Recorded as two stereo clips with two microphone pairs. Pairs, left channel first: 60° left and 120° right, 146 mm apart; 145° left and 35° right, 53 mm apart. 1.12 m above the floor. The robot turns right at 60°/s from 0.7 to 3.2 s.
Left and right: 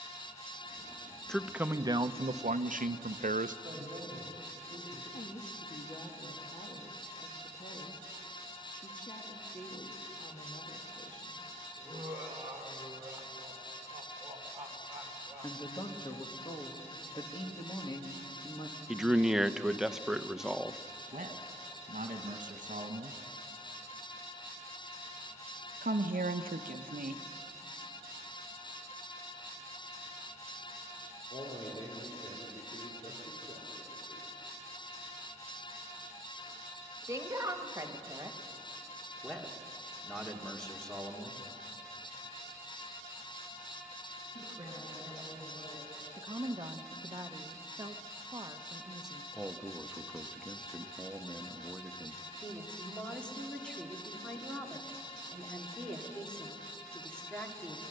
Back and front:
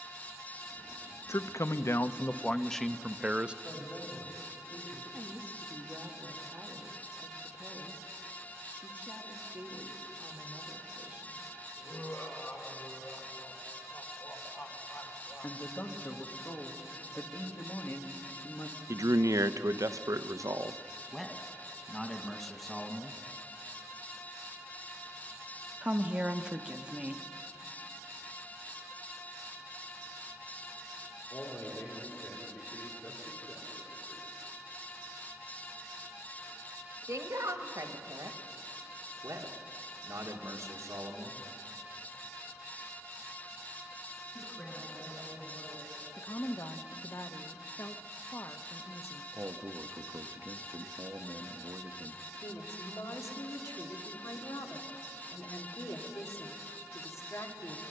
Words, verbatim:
Drip coming down from the flying machine from Paris. Oh, really? I used to be wrapped in towels, thanks to Paris. She chatters gaily on another occasion. And the doctor was told that in the morning he must... He drew near to a desperate resolve. Well, nodded Mercer solemnly. Come here and forgive me. All my names can be pretty just exactly. Ding dong, cried the parrot. Well, nodded Mercer solemnly. The commandant of the battery felt far from easy. All doors were closed against him, all men avoided him. Phoenix modestly retreated behind Robin, and Anthea hastened to distract the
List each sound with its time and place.
1.3 s a man speaking: 145° left, 0.6 m; by 3.5 s 100° right, 0.6 m
3.6 s a man speaking: 165° right, 3 m
5.1 s a woman speaking: 30° left, 1.7 m
11.8 s laughter: 165° left, 3 m
15.4 s a man speaking: 115° left, 2 m
18.9 s a man speaking: 30° right, 0.6 m
21.1 s a man speaking: 125° right, 1.5 m
25.8 s a woman speaking: 100° right, 0.7 m
31.3 s a man speaking: 105° left, 3 m
37.1 s a woman speaking: 50° right, 1.3 m
39.2 s a man speaking: 25° right, 1.6 m
44.3 s a woman speaking: 175° right, 9 m
46.2 s a woman speaking: straight behind, 1.0 m
49.3 s a man speaking: 35° right, 0.9 m
52.2 s a woman speaking: 145° left, 2 m